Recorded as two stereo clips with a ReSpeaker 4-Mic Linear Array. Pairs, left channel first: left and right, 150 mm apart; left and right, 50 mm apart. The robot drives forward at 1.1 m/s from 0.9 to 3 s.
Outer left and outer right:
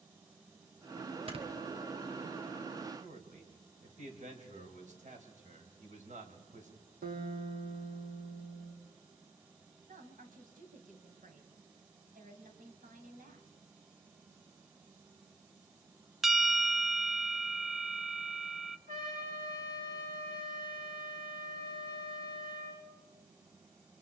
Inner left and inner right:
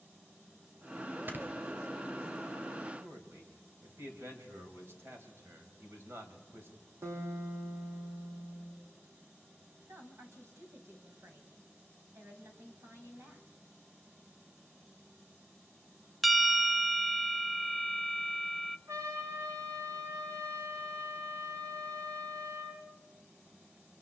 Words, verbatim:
Assuredly, if the adventurer was taciturn, he was not inquisitive. Some are too stupid to be afraid, and there's nothing funny in that.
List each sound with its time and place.
1.3 s snoring: 40° right (ahead or behind), 2 m; by 1.5 s 45° right (ahead or behind), 1.9 m
3.0 s a man speaking: 55° right (ahead or behind), 3 m
7.0 s a guitar: 85° right, 5 m
9.9 s a woman speaking: 65° right (ahead or behind), 3 m
16.2 s a bell: centre (ahead or behind), 0.6 m
18.9 s a trumpet: 75° right (ahead or behind), 9.5 m